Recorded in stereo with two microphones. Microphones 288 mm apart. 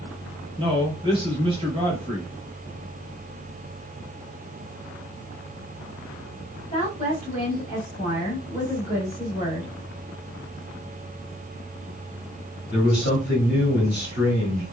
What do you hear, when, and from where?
0.6 s a man speaking: 20° right (ahead or behind), 1.0 m
6.7 s a woman speaking: 25° left (ahead or behind), 1.0 m
12.7 s a man speaking: 35° left (ahead or behind), 1.3 m